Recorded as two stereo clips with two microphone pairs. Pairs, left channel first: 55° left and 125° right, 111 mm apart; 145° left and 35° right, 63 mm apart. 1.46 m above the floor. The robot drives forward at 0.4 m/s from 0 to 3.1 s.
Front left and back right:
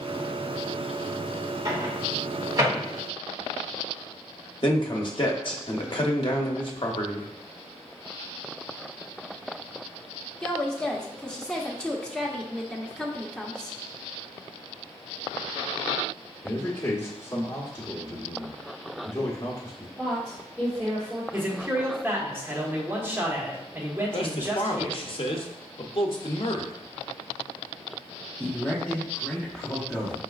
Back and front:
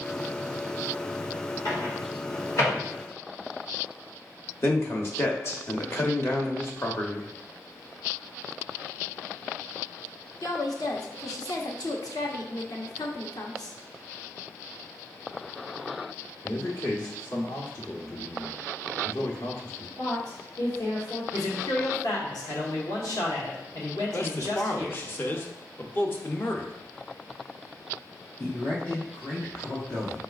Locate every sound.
1.6 s a microwave: 175° left, 1.7 m
4.6 s a man speaking: 95° left, 0.9 m
10.4 s a woman speaking: 135° left, 0.9 m
16.4 s a man speaking: 120° left, 1.1 m
20.0 s a woman speaking: 145° left, 2.5 m
21.3 s a man speaking: 160° left, 1.2 m
24.1 s a man speaking: 90° left, 0.7 m
28.4 s a man speaking: 135° left, 1.5 m